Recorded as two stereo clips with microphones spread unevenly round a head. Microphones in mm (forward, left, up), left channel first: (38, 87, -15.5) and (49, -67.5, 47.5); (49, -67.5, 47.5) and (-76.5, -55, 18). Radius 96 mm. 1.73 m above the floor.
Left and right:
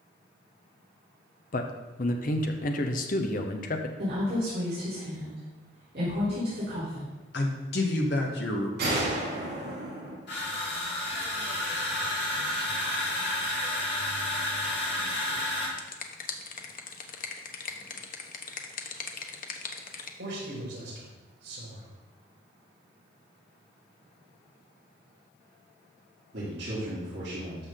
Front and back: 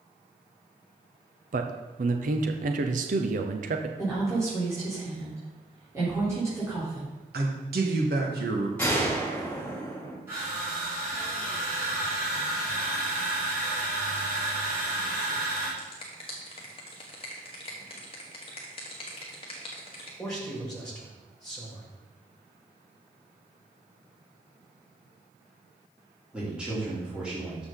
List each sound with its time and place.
1.5 s a man speaking: 140° left, 0.9 m
4.0 s a woman speaking: 115° right, 4 m
7.3 s a man speaking: 135° left, 1.6 m
8.8 s a gunshot: 80° right, 4 m
10.3 s crushing: 95° left, 3 m
15.8 s a finger snap: 55° left, 1.1 m
20.2 s a man speaking: 90° right, 5 m
26.3 s a man speaking: 100° right, 3.5 m